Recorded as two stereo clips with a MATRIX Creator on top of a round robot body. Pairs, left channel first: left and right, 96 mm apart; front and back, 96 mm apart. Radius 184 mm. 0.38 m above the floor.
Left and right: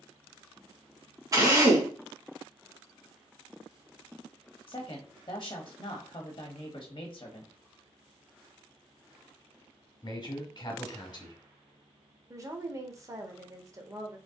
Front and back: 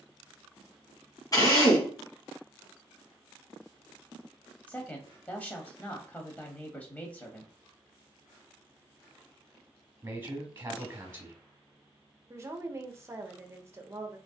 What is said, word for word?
Second, thou shalt not covet thy neighbor's maidservant. Major, Cabell County. Rajan remained silent an instant while the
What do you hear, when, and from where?
1.3 s a drill: 45° right, 1.6 m
4.7 s a woman speaking: 65° left, 1.1 m
10.0 s a man speaking: 125° left, 1.3 m
12.3 s a woman speaking: 130° right, 1.0 m